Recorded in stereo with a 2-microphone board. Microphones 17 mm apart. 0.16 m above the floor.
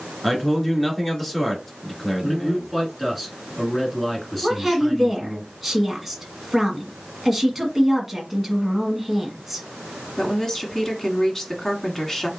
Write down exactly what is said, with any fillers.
I told you nothing of the sort, declared the man. In the blue white dusk, a red light was seen shining. What have you there? She asked, frowning, as she took the object into her own hands. But when Mister Peterkin reached the carpenter's shop,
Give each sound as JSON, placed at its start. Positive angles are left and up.
{"t": 0.2, "sound": "a man speaking", "side_deg": 5, "distance_m": 2.5}
{"t": 2.2, "sound": "a man speaking", "side_deg": 0, "distance_m": 2.0}
{"t": 4.4, "sound": "a woman speaking", "side_deg": -10, "distance_m": 1.4}
{"t": 10.2, "sound": "a woman speaking", "side_deg": 25, "distance_m": 1.4}